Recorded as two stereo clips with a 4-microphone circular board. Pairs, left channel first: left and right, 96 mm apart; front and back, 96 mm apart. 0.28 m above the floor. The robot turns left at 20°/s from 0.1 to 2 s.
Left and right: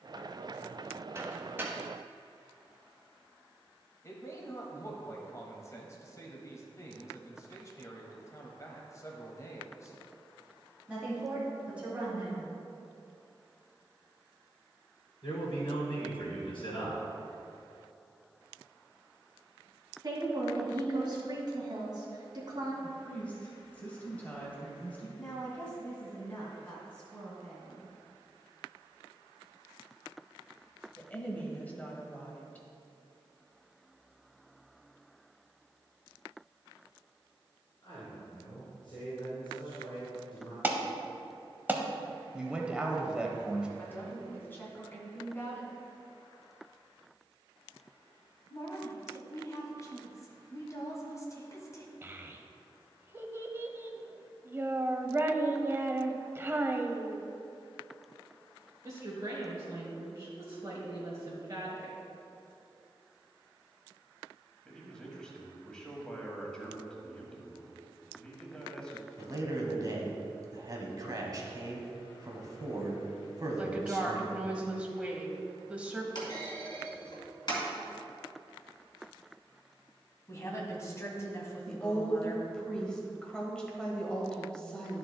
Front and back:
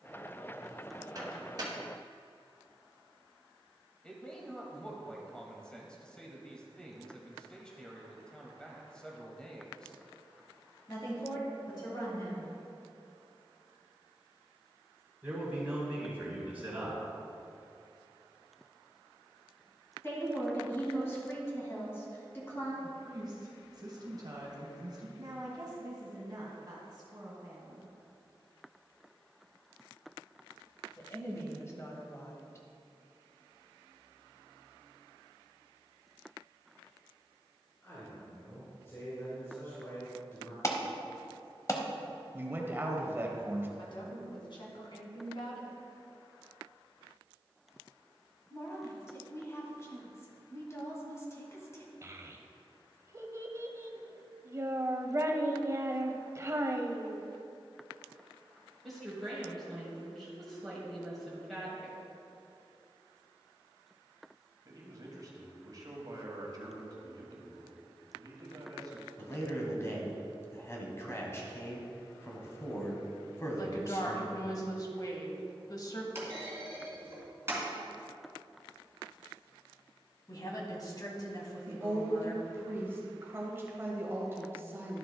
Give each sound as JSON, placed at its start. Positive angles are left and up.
{"t": 1.1, "sound": "a microwave", "azimuth_deg": -145, "distance_m": 1.3}
{"t": 4.0, "sound": "a man speaking", "azimuth_deg": 75, "distance_m": 1.2}
{"t": 10.9, "sound": "a woman speaking", "azimuth_deg": -20, "distance_m": 2.0}
{"t": 15.2, "sound": "a man speaking", "azimuth_deg": 110, "distance_m": 2.0}
{"t": 20.0, "sound": "a woman speaking", "azimuth_deg": -60, "distance_m": 2.0}
{"t": 22.8, "sound": "a woman speaking", "azimuth_deg": 160, "distance_m": 2.0}
{"t": 25.2, "sound": "a woman speaking", "azimuth_deg": 155, "distance_m": 2.5}
{"t": 31.0, "sound": "a woman speaking", "azimuth_deg": 30, "distance_m": 1.1}
{"t": 37.8, "sound": "a man speaking", "azimuth_deg": 55, "distance_m": 3.0}
{"t": 40.6, "sound": "an alarm", "azimuth_deg": -30, "distance_m": 0.8}
{"t": 42.3, "sound": "a man speaking", "azimuth_deg": -160, "distance_m": 0.9}
{"t": 43.8, "sound": "a woman speaking", "azimuth_deg": 25, "distance_m": 1.9}
{"t": 48.5, "sound": "a woman speaking", "azimuth_deg": 50, "distance_m": 1.6}
{"t": 52.0, "sound": "a child speaking", "azimuth_deg": -140, "distance_m": 0.6}
{"t": 58.8, "sound": "a woman speaking", "azimuth_deg": -85, "distance_m": 1.8}
{"t": 64.7, "sound": "a man speaking", "azimuth_deg": 165, "distance_m": 1.6}
{"t": 69.2, "sound": "a man speaking", "azimuth_deg": -55, "distance_m": 1.5}
{"t": 73.6, "sound": "a woman speaking", "azimuth_deg": -20, "distance_m": 1.2}
{"t": 76.2, "sound": "a clunk", "azimuth_deg": 120, "distance_m": 2.5}
{"t": 80.3, "sound": "a woman speaking", "azimuth_deg": 40, "distance_m": 1.5}
{"t": 81.7, "sound": "a woman speaking", "azimuth_deg": 160, "distance_m": 1.4}